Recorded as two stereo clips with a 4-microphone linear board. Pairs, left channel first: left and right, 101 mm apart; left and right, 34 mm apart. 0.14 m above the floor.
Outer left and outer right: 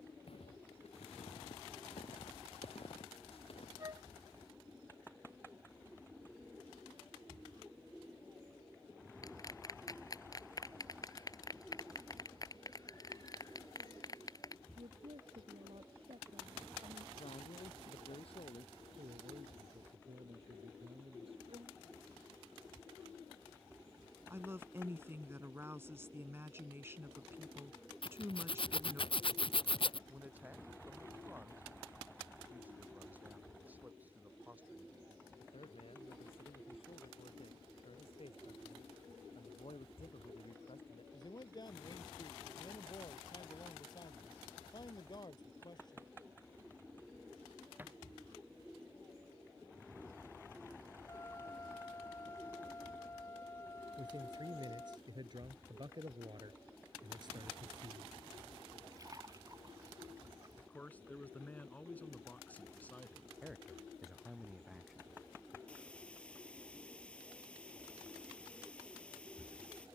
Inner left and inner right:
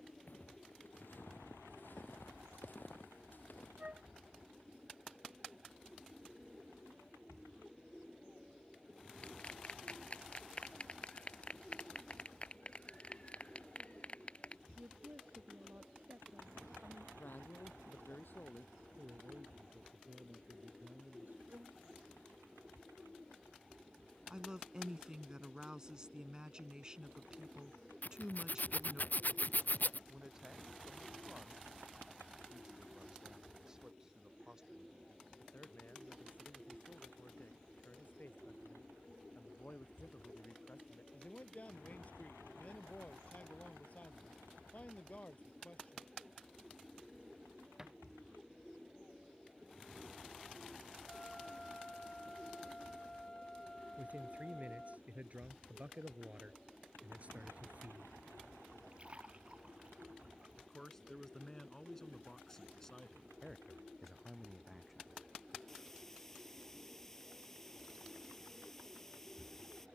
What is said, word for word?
I love anything that arouses the imagination of a people too much given up. When attacked from the front, usually runs down and slips through the postern. The third man was sitting with his shoulder toward him, turned his face toward him, and the boy was capable of requesting it. As they went down the main street, men and boys tagged along beside them, trying the guards with questions. Within three minutes, it had drunk a bucket of water and had started to feed. Of course, there was the man always on the box seat beside him. Character is a harmony of action.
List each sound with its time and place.
0.3 s footsteps: 65° left (ahead or behind); by 3.7 s 70° left (ahead or behind)
3.8 s a flute: 40° right (ahead or behind)
9.2 s a clap: 40° left (ahead or behind)
14.7 s a woman speaking: 75° right (ahead or behind)
17.1 s a man speaking: 70° left (ahead or behind)
19.0 s a man speaking: 70° right (ahead or behind)
21.5 s a violin: 65° right (ahead or behind)
24.3 s a woman speaking: 25° right (ahead or behind)
28.0 s a zipper: 60° left (ahead or behind)
30.1 s a man speaking: 15° right (ahead or behind)
35.4 s a man speaking: 65° left (ahead or behind)
41.1 s a man speaking: 45° left (ahead or behind)
47.8 s a thud: 20° right (ahead or behind)
51.1 s a flute: 25° left (ahead or behind)
54.0 s a man speaking: 45° right (ahead or behind)
58.9 s a splash: 35° right (ahead or behind)
60.6 s a man speaking: 15° left (ahead or behind)
63.4 s a man speaking: centre (ahead or behind)
65.7 s a hiss: 10° left (ahead or behind)